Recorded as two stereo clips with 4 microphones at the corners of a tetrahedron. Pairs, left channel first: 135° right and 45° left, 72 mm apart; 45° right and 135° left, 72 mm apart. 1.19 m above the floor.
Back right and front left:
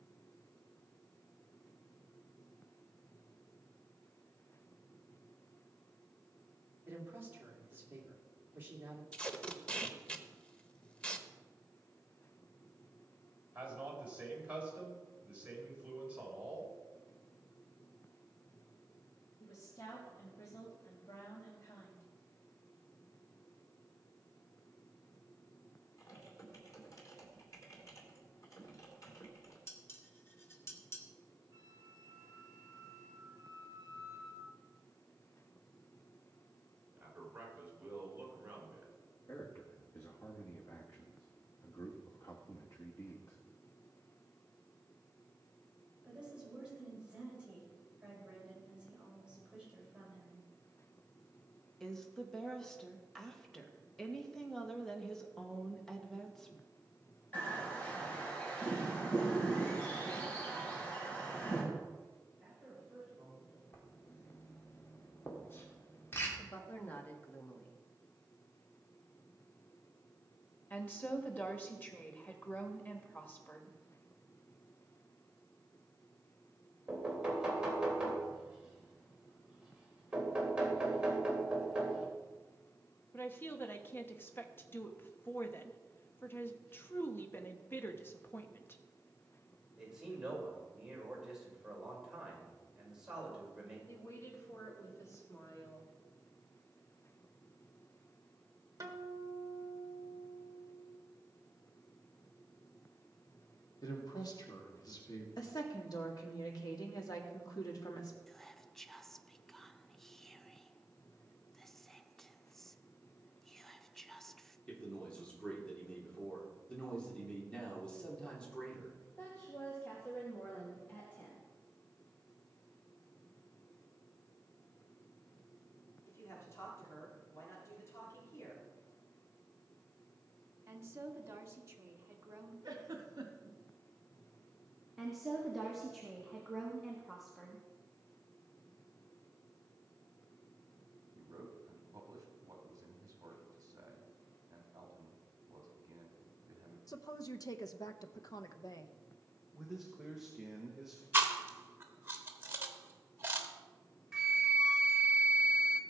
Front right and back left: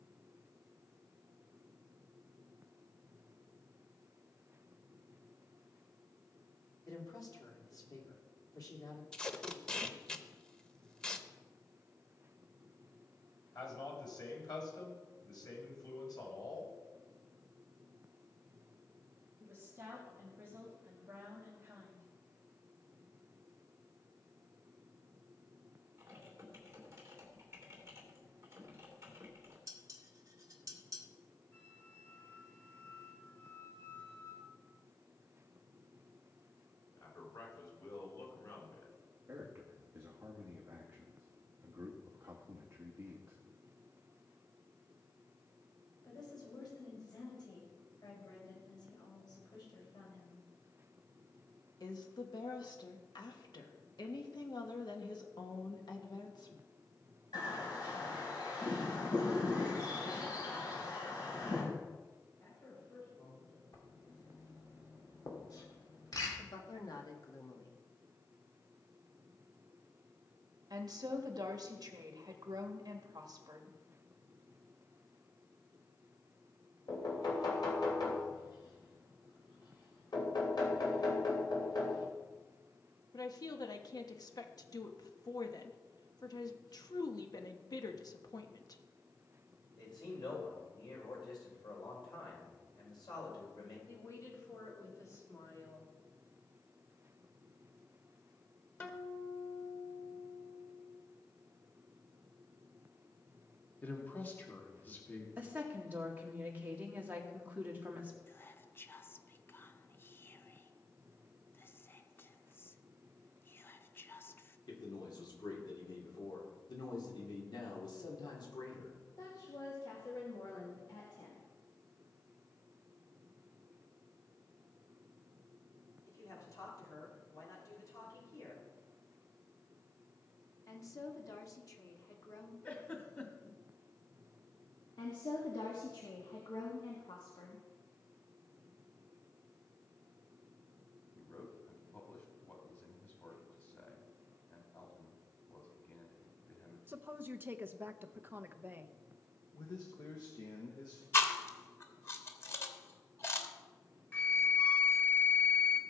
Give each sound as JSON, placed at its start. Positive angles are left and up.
{"t": 6.9, "sound": "a man speaking", "azimuth_deg": -10, "distance_m": 2.5}
{"t": 9.1, "sound": "tape being pulled", "azimuth_deg": -100, "distance_m": 0.9}
{"t": 13.6, "sound": "a man speaking", "azimuth_deg": -25, "distance_m": 4.5}
{"t": 19.4, "sound": "a woman speaking", "azimuth_deg": -170, "distance_m": 2.5}
{"t": 26.0, "sound": "typing on a keyboard", "azimuth_deg": -175, "distance_m": 3.0}
{"t": 29.7, "sound": "dishes clattering", "azimuth_deg": 175, "distance_m": 1.4}
{"t": 31.5, "sound": "a flute", "azimuth_deg": 5, "distance_m": 2.5}
{"t": 36.9, "sound": "a man speaking", "azimuth_deg": -20, "distance_m": 4.0}
{"t": 39.3, "sound": "a man speaking", "azimuth_deg": -170, "distance_m": 1.7}
{"t": 46.0, "sound": "a woman speaking", "azimuth_deg": -30, "distance_m": 5.5}
{"t": 51.8, "sound": "a woman speaking", "azimuth_deg": -50, "distance_m": 1.9}
{"t": 57.3, "sound": "a bird", "azimuth_deg": -65, "distance_m": 6.0}
{"t": 62.4, "sound": "a man speaking", "azimuth_deg": -35, "distance_m": 6.5}
{"t": 63.7, "sound": "writing", "azimuth_deg": -75, "distance_m": 2.5}
{"t": 66.4, "sound": "a woman speaking", "azimuth_deg": -70, "distance_m": 1.9}
{"t": 70.7, "sound": "a woman speaking", "azimuth_deg": 165, "distance_m": 1.9}
{"t": 76.9, "sound": "knocking", "azimuth_deg": -30, "distance_m": 3.5}
{"t": 83.1, "sound": "a woman speaking", "azimuth_deg": -75, "distance_m": 1.2}
{"t": 89.8, "sound": "a man speaking", "azimuth_deg": -35, "distance_m": 5.0}
{"t": 93.9, "sound": "a woman speaking", "azimuth_deg": -90, "distance_m": 3.0}
{"t": 98.8, "sound": "a guitar", "azimuth_deg": 10, "distance_m": 1.7}
{"t": 103.8, "sound": "a man speaking", "azimuth_deg": -110, "distance_m": 2.0}
{"t": 105.4, "sound": "a woman speaking", "azimuth_deg": -160, "distance_m": 2.5}
{"t": 108.3, "sound": "whispering", "azimuth_deg": -50, "distance_m": 0.6}
{"t": 114.7, "sound": "a man speaking", "azimuth_deg": -60, "distance_m": 3.0}
{"t": 119.2, "sound": "a woman speaking", "azimuth_deg": -75, "distance_m": 2.0}
{"t": 126.1, "sound": "a man speaking", "azimuth_deg": -85, "distance_m": 4.0}
{"t": 130.7, "sound": "a woman speaking", "azimuth_deg": -5, "distance_m": 1.8}
{"t": 132.6, "sound": "a giggle", "azimuth_deg": 15, "distance_m": 1.8}
{"t": 135.0, "sound": "a woman speaking", "azimuth_deg": -45, "distance_m": 1.7}
{"t": 141.2, "sound": "a man speaking", "azimuth_deg": 5, "distance_m": 2.5}
{"t": 146.9, "sound": "a woman speaking", "azimuth_deg": -165, "distance_m": 0.6}
{"t": 149.5, "sound": "a man speaking", "azimuth_deg": -40, "distance_m": 1.3}
{"t": 151.1, "sound": "chewing", "azimuth_deg": -5, "distance_m": 1.3}
{"t": 154.1, "sound": "a flute", "azimuth_deg": -20, "distance_m": 0.7}